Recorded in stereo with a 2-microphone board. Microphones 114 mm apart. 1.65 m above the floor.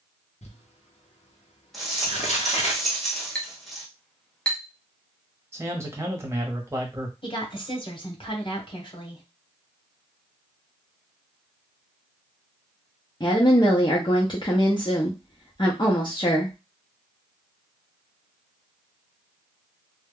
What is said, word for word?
Sam's account of the matter replied Bert. He got the scissors and cut it out carefully. Adam and Millie are going to come in soon. I'm almost sure.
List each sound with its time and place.
0.4 s crumpling: 75° left (ahead or behind), 0.7 m
1.7 s a rattle: centre (ahead or behind), 1.1 m
3.4 s a clink: 10° left (ahead or behind), 0.7 m
5.5 s a man speaking: 20° right (ahead or behind), 0.8 m
7.2 s a woman speaking: 45° left (ahead or behind), 0.9 m
13.2 s a woman speaking: 40° left (ahead or behind), 0.6 m